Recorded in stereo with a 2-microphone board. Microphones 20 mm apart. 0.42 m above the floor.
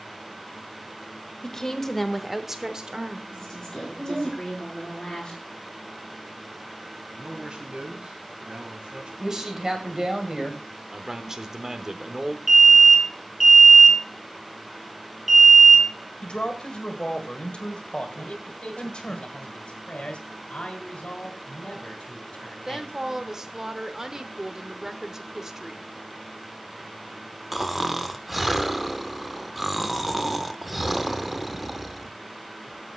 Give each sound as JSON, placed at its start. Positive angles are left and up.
{"t": 1.4, "sound": "a woman speaking", "side_deg": 25, "distance_m": 1.2}
{"t": 3.3, "sound": "a woman speaking", "side_deg": 30, "distance_m": 7.0}
{"t": 7.1, "sound": "a man speaking", "side_deg": -50, "distance_m": 2.5}
{"t": 9.2, "sound": "a woman speaking", "side_deg": -25, "distance_m": 2.5}
{"t": 10.9, "sound": "a man speaking", "side_deg": -25, "distance_m": 0.8}
{"t": 12.5, "sound": "an alarm", "side_deg": -15, "distance_m": 1.9}
{"t": 16.2, "sound": "a man speaking", "side_deg": 50, "distance_m": 1.9}
{"t": 18.2, "sound": "a man speaking", "side_deg": 70, "distance_m": 2.0}
{"t": 22.6, "sound": "a woman speaking", "side_deg": -25, "distance_m": 0.9}
{"t": 27.5, "sound": "snoring", "side_deg": -5, "distance_m": 0.7}